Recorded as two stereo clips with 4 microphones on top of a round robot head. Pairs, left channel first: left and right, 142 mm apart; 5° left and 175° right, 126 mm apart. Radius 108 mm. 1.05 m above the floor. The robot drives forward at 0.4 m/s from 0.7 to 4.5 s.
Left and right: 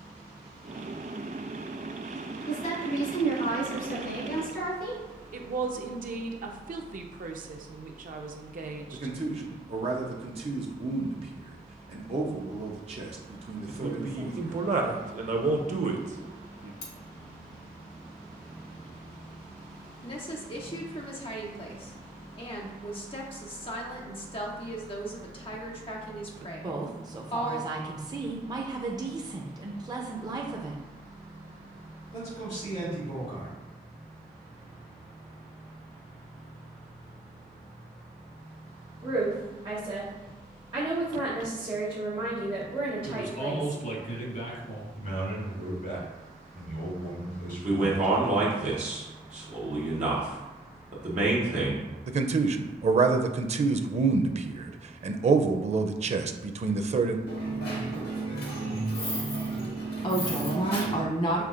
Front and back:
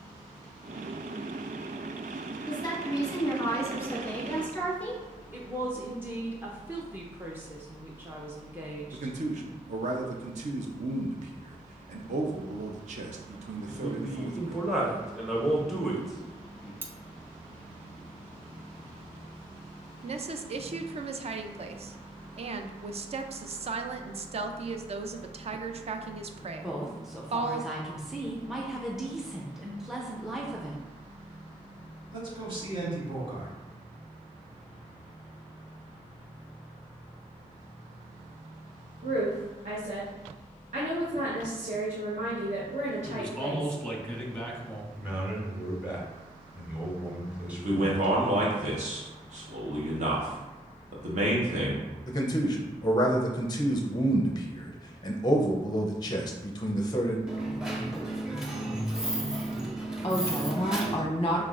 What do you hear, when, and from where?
2.5 s a woman speaking: 60° left, 2.0 m; by 5.0 s 80° left, 1.7 m
5.3 s a woman speaking: 100° right, 0.6 m
8.9 s a man speaking: 145° right, 0.6 m
13.7 s a man speaking: 90° right, 0.8 m
16.8 s cutlery clinking: 110° left, 0.5 m
20.0 s a woman speaking: 145° left, 0.6 m
26.6 s a woman speaking: 90° right, 0.6 m
32.1 s a man speaking: 135° left, 2 m
39.0 s a woman speaking: 145° right, 0.9 m
43.0 s a man speaking: 85° left, 1.3 m
44.9 s a man speaking: 105° left, 2 m
47.6 s a man speaking: 135° right, 1.0 m
52.1 s a man speaking: 50° right, 0.5 m
57.3 s a dropped coin: 100° left, 1.0 m
60.0 s a woman speaking: 55° left, 0.7 m